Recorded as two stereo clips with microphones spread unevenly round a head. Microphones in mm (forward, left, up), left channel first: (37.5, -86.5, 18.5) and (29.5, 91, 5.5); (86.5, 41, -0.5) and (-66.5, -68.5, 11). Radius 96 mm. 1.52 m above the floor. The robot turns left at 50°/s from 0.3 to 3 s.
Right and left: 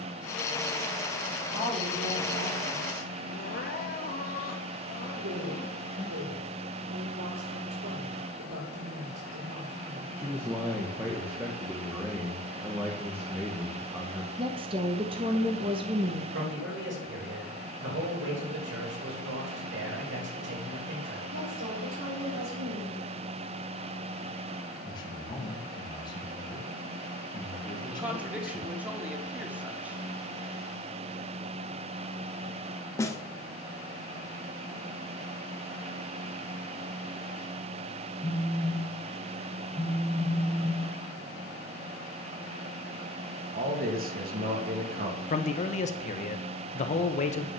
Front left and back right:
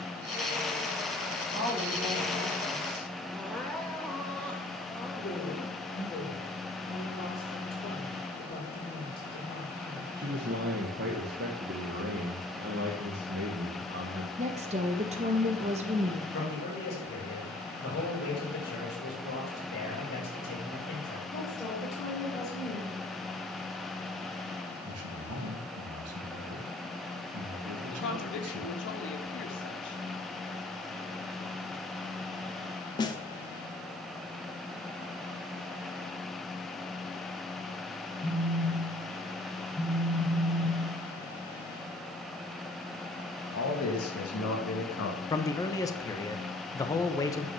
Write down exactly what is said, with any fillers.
Next day, the tournament was renewed. From the earliest period, the whole weight of the church was brought to bear against the taking of infant. Next day, the tournament was renewed. The contradiction which only appears such. All this has not been accomplished. From the earliest period, the whole weight of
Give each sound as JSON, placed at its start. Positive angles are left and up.
{"t": 1.5, "sound": "a woman speaking", "azimuth_deg": 170, "distance_m": 4.5}
{"t": 3.3, "sound": "crying", "azimuth_deg": -50, "distance_m": 2.0}
{"t": 5.1, "sound": "a woman speaking", "azimuth_deg": 80, "distance_m": 6.0}
{"t": 10.1, "sound": "a man speaking", "azimuth_deg": 175, "distance_m": 1.3}
{"t": 14.4, "sound": "a woman speaking", "azimuth_deg": 160, "distance_m": 1.4}
{"t": 16.3, "sound": "a man speaking", "azimuth_deg": 75, "distance_m": 5.5}
{"t": 21.3, "sound": "a woman speaking", "azimuth_deg": 110, "distance_m": 6.0}
{"t": 24.9, "sound": "a man speaking", "azimuth_deg": -160, "distance_m": 1.7}
{"t": 27.9, "sound": "a woman speaking", "azimuth_deg": 10, "distance_m": 2.0}
{"t": 33.0, "sound": "a snare drum", "azimuth_deg": -25, "distance_m": 1.3}
{"t": 38.2, "sound": "a phone buzzing", "azimuth_deg": -20, "distance_m": 1.3}
{"t": 43.5, "sound": "a man speaking", "azimuth_deg": 55, "distance_m": 2.5}
{"t": 45.3, "sound": "a man speaking", "azimuth_deg": -40, "distance_m": 1.3}